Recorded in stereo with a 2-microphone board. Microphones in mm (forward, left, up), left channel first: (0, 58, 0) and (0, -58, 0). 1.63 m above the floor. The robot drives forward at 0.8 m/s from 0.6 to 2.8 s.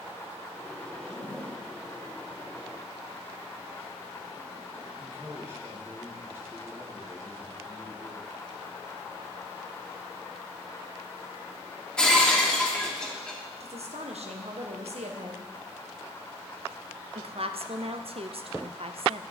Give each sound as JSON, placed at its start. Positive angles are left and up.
{"t": 0.9, "sound": "a zipper", "side_deg": 40, "distance_m": 4.0}
{"t": 5.0, "sound": "a man speaking", "side_deg": -20, "distance_m": 1.7}
{"t": 12.0, "sound": "breaking glass", "side_deg": 5, "distance_m": 1.3}
{"t": 13.6, "sound": "a woman speaking", "side_deg": -75, "distance_m": 1.2}
{"t": 17.1, "sound": "a woman speaking", "side_deg": -60, "distance_m": 0.7}